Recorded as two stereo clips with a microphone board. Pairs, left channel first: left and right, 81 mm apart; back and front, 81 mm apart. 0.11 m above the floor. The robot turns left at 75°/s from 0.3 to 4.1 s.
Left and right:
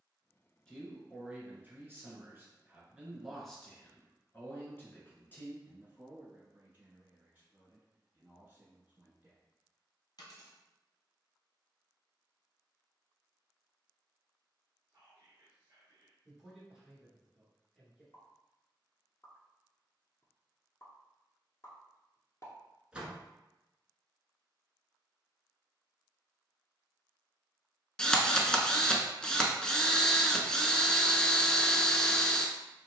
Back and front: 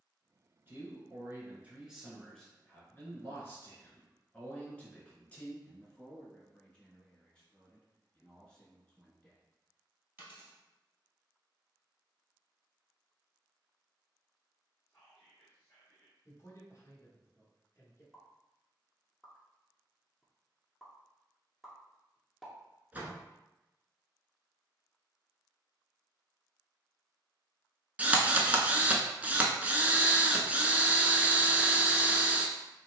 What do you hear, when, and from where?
0.7 s a man speaking: 20° left, 1.2 m; by 5.5 s 125° left, 1.2 m
5.7 s a man speaking: 115° right, 1.1 m
10.2 s a dropped coin: 60° left, 1.3 m
14.9 s whispering: 135° right, 1.3 m
16.2 s a man speaking: 170° right, 1.3 m
18.1 s a pop: 90° left, 0.8 m
22.9 s a door slam: 30° right, 0.8 m
28.0 s a drill: 30° left, 0.5 m